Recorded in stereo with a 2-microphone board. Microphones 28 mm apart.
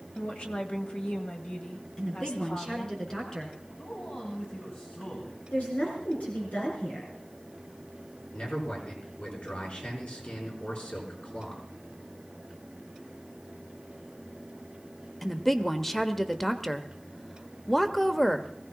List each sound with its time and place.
0.1 s a woman speaking: 50° left (ahead or behind), 1.6 m
2.0 s a woman speaking: 20° left (ahead or behind), 4.5 m
3.8 s a man speaking: 65° left (ahead or behind), 3.5 m
5.5 s a woman speaking: 65° left (ahead or behind), 5 m
8.3 s a man speaking: 60° left (ahead or behind), 5 m
15.2 s a woman speaking: 5° left (ahead or behind), 0.9 m